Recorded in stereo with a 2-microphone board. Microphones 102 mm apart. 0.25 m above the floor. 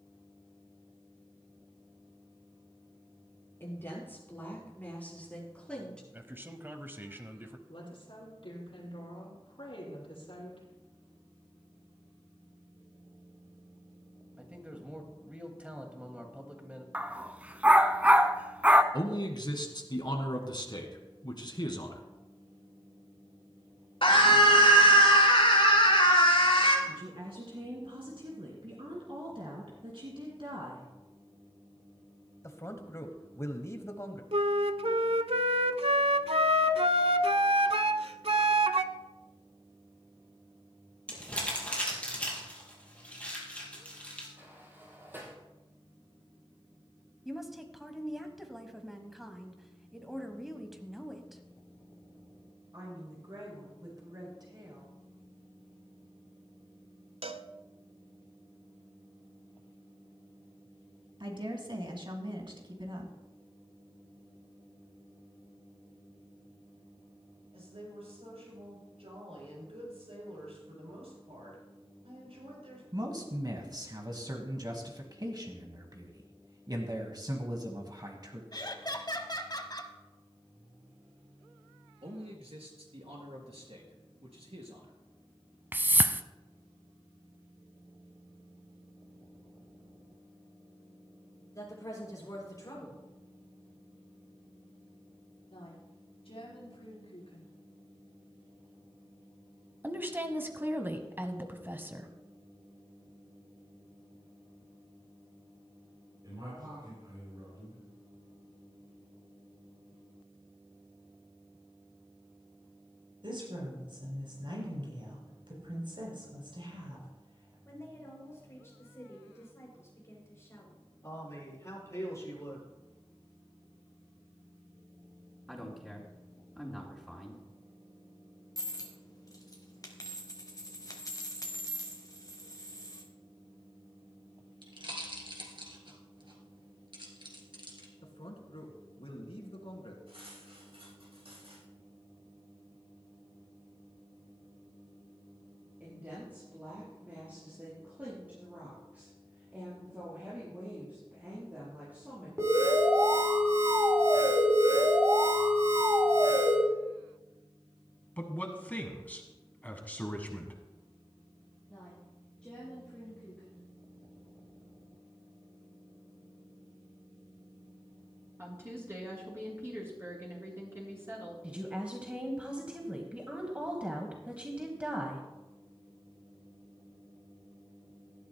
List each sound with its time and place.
3.6 s a woman speaking: 25° left (ahead or behind), 5.5 m; by 6.0 s 10° left (ahead or behind), 5 m
6.1 s a man speaking: 20° right (ahead or behind), 1.0 m
7.7 s a woman speaking: 60° left (ahead or behind), 6.5 m
14.4 s a man speaking: 15° right (ahead or behind), 1.7 m
16.9 s a dog barking: 15° right (ahead or behind), 0.7 m
18.9 s a man speaking: 45° left (ahead or behind), 2.0 m
24.0 s a scream: 60° left (ahead or behind), 5.5 m
26.9 s a woman speaking: 60° right (ahead or behind), 3 m
32.4 s a man speaking: 30° left (ahead or behind), 1.2 m
34.3 s a flute: 75° right (ahead or behind), 0.6 m
41.1 s crumpling: 15° left (ahead or behind), 4 m
44.4 s a sliding door: 20° right (ahead or behind), 4 m
47.2 s a woman speaking: centre (ahead or behind), 1.3 m
52.7 s a woman speaking: 40° right (ahead or behind), 7 m
57.2 s a cowbell: 75° right (ahead or behind), 0.6 m
61.2 s a woman speaking: 50° right (ahead or behind), 2.5 m
67.5 s a woman speaking: 75° right (ahead or behind), 7.5 m
72.9 s a man speaking: 40° right (ahead or behind), 1.8 m
78.5 s laughter: 40° left (ahead or behind), 1.3 m
82.0 s a man speaking: 75° right (ahead or behind), 3.5 m
85.7 s a whoosh: 20° right (ahead or behind), 0.6 m
91.5 s a woman speaking: 35° left (ahead or behind), 7 m
95.5 s a woman speaking: 70° left (ahead or behind), 4.5 m
99.8 s a woman speaking: 20° right (ahead or behind), 1.3 m
106.2 s a man speaking: 40° right (ahead or behind), 6 m
113.2 s a woman speaking: 55° right (ahead or behind), 7 m
117.7 s a woman speaking: 25° left (ahead or behind), 6 m
121.0 s a man speaking: 30° left (ahead or behind), 5.5 m
125.5 s a man speaking: centre (ahead or behind), 3.5 m
128.6 s a dropped coin: 35° left (ahead or behind), 2.5 m
134.6 s a pop: 50° right (ahead or behind), 2.5 m
138.0 s a man speaking: 65° left (ahead or behind), 2.5 m
140.1 s cutlery clinking: 70° right (ahead or behind), 7.5 m
145.8 s a woman speaking: 15° right (ahead or behind), 5 m
152.4 s an alarm: 30° right (ahead or behind), 3 m
158.2 s a man speaking: 15° left (ahead or behind), 1.7 m
161.7 s a woman speaking: 10° left (ahead or behind), 5 m
168.4 s a woman speaking: 25° right (ahead or behind), 3.5 m
171.4 s a woman speaking: 15° right (ahead or behind), 1.6 m